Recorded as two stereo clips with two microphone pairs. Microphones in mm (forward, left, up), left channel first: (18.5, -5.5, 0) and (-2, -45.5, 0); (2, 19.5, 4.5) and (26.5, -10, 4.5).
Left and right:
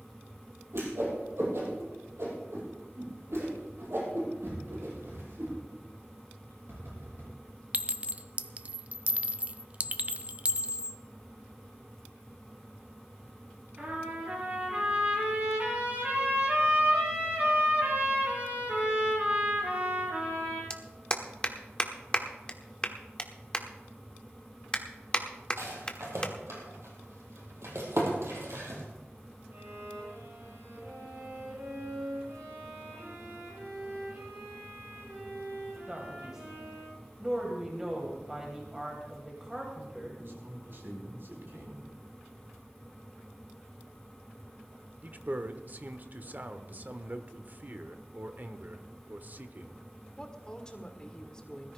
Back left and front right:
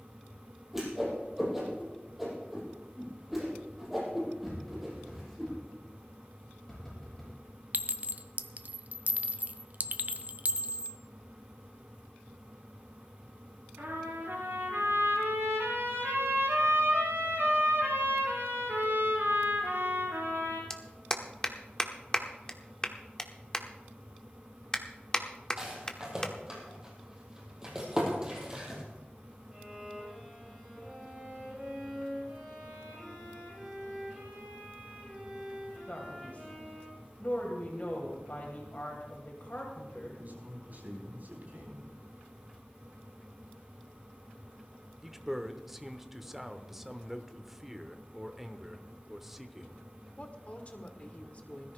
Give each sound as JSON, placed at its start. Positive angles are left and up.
{"t": 0.7, "sound": "a whoosh", "azimuth_deg": -135, "distance_m": 6.5}
{"t": 4.5, "sound": "tapping", "azimuth_deg": -150, "distance_m": 7.5}
{"t": 7.7, "sound": "a clink", "azimuth_deg": -70, "distance_m": 0.6}
{"t": 13.8, "sound": "a trumpet", "azimuth_deg": -65, "distance_m": 8.0}
{"t": 20.7, "sound": "a clap", "azimuth_deg": 85, "distance_m": 1.1}
{"t": 25.6, "sound": "a rattle", "azimuth_deg": -125, "distance_m": 4.0}
{"t": 29.5, "sound": "a violin", "azimuth_deg": -140, "distance_m": 7.0}
{"t": 35.9, "sound": "a man speaking", "azimuth_deg": 165, "distance_m": 2.5}
{"t": 40.2, "sound": "a man speaking", "azimuth_deg": -90, "distance_m": 4.5}
{"t": 45.0, "sound": "a man speaking", "azimuth_deg": -130, "distance_m": 1.0}
{"t": 50.2, "sound": "a woman speaking", "azimuth_deg": 120, "distance_m": 1.4}